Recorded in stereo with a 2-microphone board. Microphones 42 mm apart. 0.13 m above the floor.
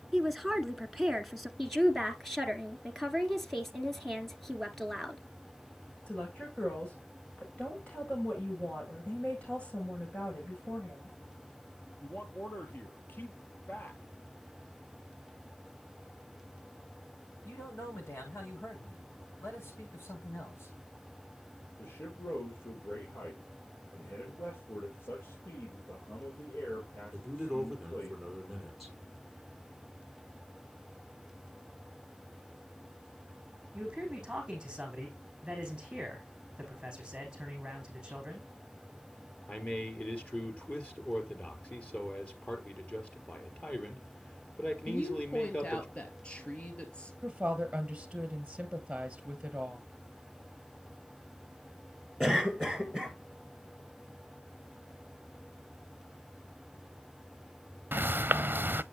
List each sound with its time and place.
0.1 s a woman speaking: centre (ahead or behind), 1.3 m
1.6 s a woman speaking: 5° left (ahead or behind), 2.0 m
6.1 s a woman speaking: 30° left (ahead or behind), 8.5 m
12.0 s a man speaking: 50° left (ahead or behind), 2.5 m
17.4 s a man speaking: 80° left, 8 m
21.8 s a man speaking: 65° left (ahead or behind), 4 m
27.1 s a man speaking: centre (ahead or behind), 4 m
33.7 s a man speaking: 15° right (ahead or behind), 5.5 m
39.5 s a man speaking: 30° left (ahead or behind), 3 m
44.9 s a woman speaking: 25° left (ahead or behind), 2.5 m
47.2 s a woman speaking: 25° right (ahead or behind), 2 m
52.2 s a cough: 10° left (ahead or behind), 1.9 m
57.9 s footsteps: 50° right (ahead or behind), 0.6 m